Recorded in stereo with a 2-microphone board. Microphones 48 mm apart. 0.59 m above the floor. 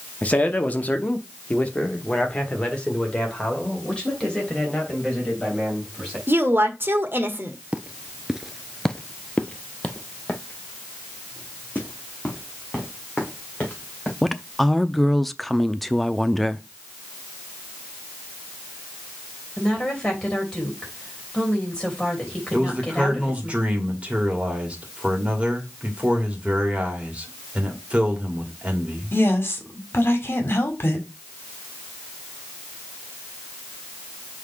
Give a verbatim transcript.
I said I wasn't certain, he whispered, when our path had led us into a damp hollow, which looked as if it had not been visited by man for centuries. You are too innocent. What are girls coming to, I wonder? The matter affected our Duke, only insofar that he could not get out of it. It was the Cardinal's dream materialized for another before his very eyes, and it filled him with envy. Yes, but I can't help it.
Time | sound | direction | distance
0.2 | a man speaking | 30° left (ahead or behind) | 0.9 m
6.3 | a woman speaking | 45° right (ahead or behind) | 1.5 m
7.7 | footsteps | 25° right (ahead or behind) | 0.7 m
14.2 | a woman speaking | centre (ahead or behind) | 0.6 m
19.6 | a woman speaking | 20° left (ahead or behind) | 3 m
22.5 | a man speaking | 25° right (ahead or behind) | 2 m
29.1 | a woman speaking | 55° left (ahead or behind) | 1.8 m